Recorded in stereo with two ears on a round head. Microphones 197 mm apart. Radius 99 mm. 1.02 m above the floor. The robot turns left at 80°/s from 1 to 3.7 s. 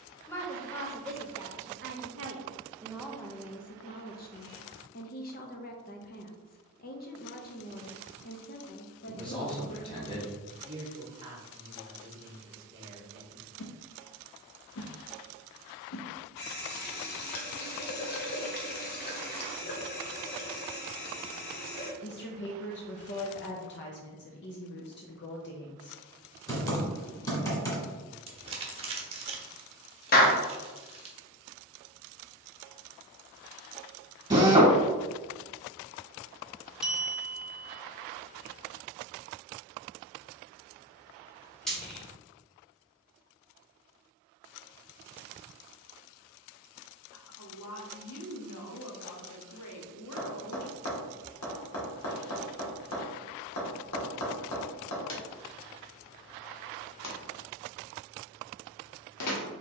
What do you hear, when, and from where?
0.3 s a woman speaking: 15° left, 0.7 m; by 2.5 s 110° right, 0.7 m
2.8 s a woman speaking: 160° right, 0.7 m; by 10.1 s 125° left, 0.7 m
9.1 s a man speaking: 25° left (ahead or behind), 1.0 m
10.6 s a man speaking: 25° right (ahead or behind), 0.9 m
13.6 s a whoosh: 65° left (ahead or behind), 0.5 m
16.4 s a running tap: 45° left (ahead or behind), 0.9 m
22.0 s a woman speaking: 50° left (ahead or behind), 0.6 m
26.5 s typing on a keyboard: 15° left (ahead or behind), 1.8 m
28.3 s crumpling: 25° right (ahead or behind), 0.9 m
30.1 s a clap: 45° left (ahead or behind), 0.9 m
34.3 s a drill: 20° right (ahead or behind), 1.9 m
36.8 s a bell: 5° right (ahead or behind), 0.7 m
41.7 s frying: 5° left (ahead or behind), 1.7 m
47.1 s a woman speaking: 75° left (ahead or behind), 1.1 m
50.2 s tapping: 75° left (ahead or behind), 1.4 m
55.1 s a drawer: 80° left, 1.1 m